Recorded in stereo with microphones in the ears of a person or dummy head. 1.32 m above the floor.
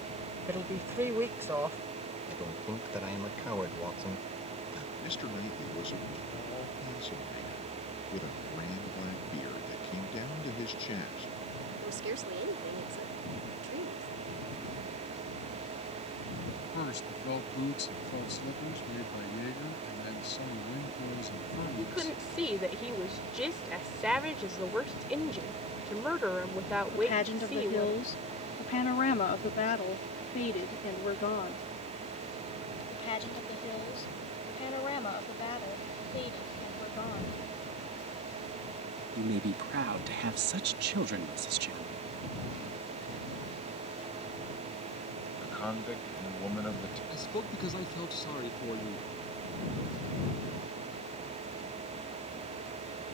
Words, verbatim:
It'll be three weeks off. I don't think that I am a coward, Watson. Mister Knightley was a tall, handsome man, with a grand black beard that came down to his chest. There was scarcely anything except trees. First, the felt boots and felt slippers made by Jaeger, and then sunny windmills and ferns. He couldn't see that he was just as savage as the worst Injun, to murder him without waiting to see him. The pageant of the hills, the panorama of the battle, faded and were gone. The pageant of the hills, the panorama of the battle, faded and were gone. You may be proud to have such children, Missus Chandler. The convict and woman of the t I spoke because I felt sorry for you.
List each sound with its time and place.
0.5 s a woman speaking: 10° right (ahead or behind)
2.3 s a man speaking: 10° right (ahead or behind)
5.0 s a man speaking: 30° left (ahead or behind)
11.8 s a woman speaking: 75° right (ahead or behind)
16.7 s a man speaking: 65° left (ahead or behind)
21.8 s a woman speaking: centre (ahead or behind)
26.9 s a woman speaking: 45° left (ahead or behind)
32.9 s a woman speaking: 30° left (ahead or behind)
39.1 s a woman speaking: 60° right (ahead or behind)
45.4 s a man speaking: 10° left (ahead or behind)
47.1 s a man speaking: 25° left (ahead or behind)